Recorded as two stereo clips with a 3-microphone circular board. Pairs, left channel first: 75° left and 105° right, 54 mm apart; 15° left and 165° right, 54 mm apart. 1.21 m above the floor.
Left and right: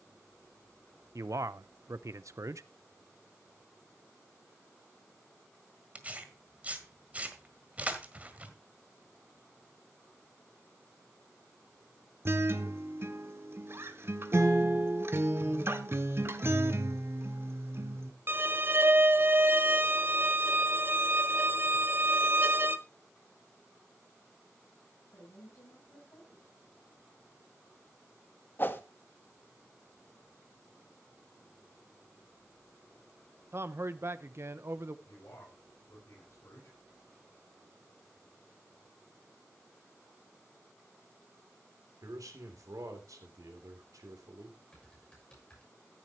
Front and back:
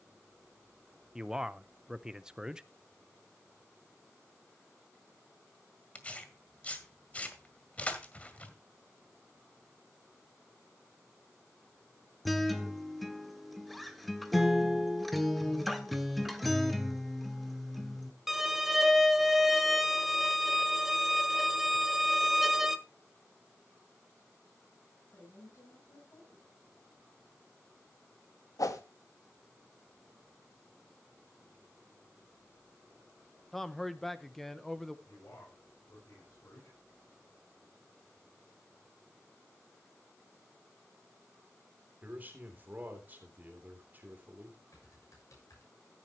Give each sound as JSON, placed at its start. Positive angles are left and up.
{"t": 1.1, "sound": "a man speaking", "azimuth_deg": -90, "distance_m": 0.6}
{"t": 6.0, "sound": "tearing paper", "azimuth_deg": -45, "distance_m": 1.7}
{"t": 12.2, "sound": "a guitar", "azimuth_deg": -75, "distance_m": 1.2}
{"t": 18.3, "sound": "a violin", "azimuth_deg": -80, "distance_m": 1.3}
{"t": 25.1, "sound": "a woman speaking", "azimuth_deg": 50, "distance_m": 7.5}
{"t": 28.6, "sound": "a whoosh", "azimuth_deg": 20, "distance_m": 1.3}
{"t": 33.5, "sound": "a man speaking", "azimuth_deg": -70, "distance_m": 1.0}
{"t": 35.1, "sound": "a man speaking", "azimuth_deg": 40, "distance_m": 6.5}
{"t": 42.0, "sound": "a man speaking", "azimuth_deg": -105, "distance_m": 3.0}
{"t": 44.7, "sound": "typing on a keyboard", "azimuth_deg": 0, "distance_m": 6.5}